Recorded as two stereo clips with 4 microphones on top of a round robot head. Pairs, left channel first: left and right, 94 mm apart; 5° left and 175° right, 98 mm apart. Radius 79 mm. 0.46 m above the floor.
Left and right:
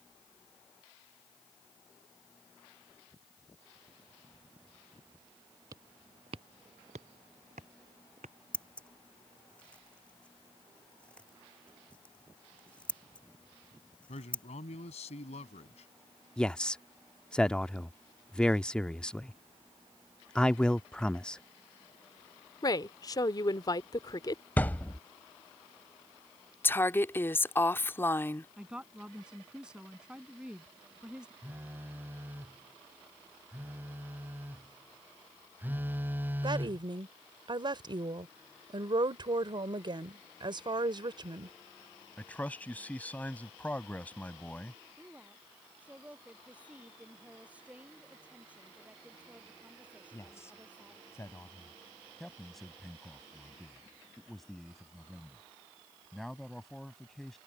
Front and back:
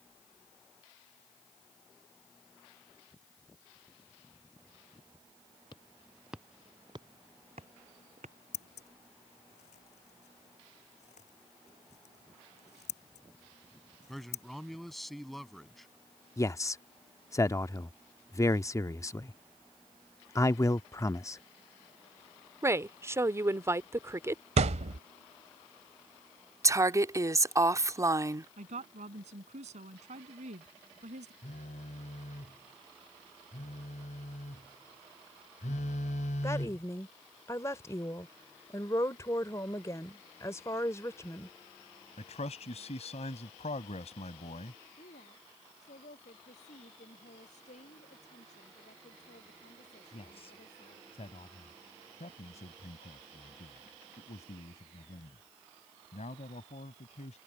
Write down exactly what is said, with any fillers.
Sergeant Romulus C. Loveridge. Yes, said Otto, very seriously. I will promise. Ray, shall you invite the cricket? Target is offline. I got Robinson Crusoe and tried to read, but his... That evening, I left Ewell and rode toward home again, as far as Richmond. I trust you see signs of progress, my boy. In that, Sir Wilfrid perceived in her a strained attention directed toward the conversation. Yes, said Otto. Captain, said Pencroft, my dear. It was the eighth of November. Now that our fortification...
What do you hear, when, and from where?
5.7 s footsteps: 50° right; by 8.3 s 130° right
8.5 s scissors: 10° left
14.1 s a man speaking: 95° left
16.4 s a man speaking: 15° left
22.6 s a woman speaking: 130° left
24.6 s a thud: 170° left
26.6 s a woman speaking: 145° left
28.6 s a woman speaking: 175° right
31.4 s a phone buzzing: 20° right
36.4 s a woman speaking: 60° right
42.2 s a man speaking: 15° left
45.0 s a woman speaking: 15° right
50.1 s a man speaking: 30° left
52.2 s a man speaking: straight ahead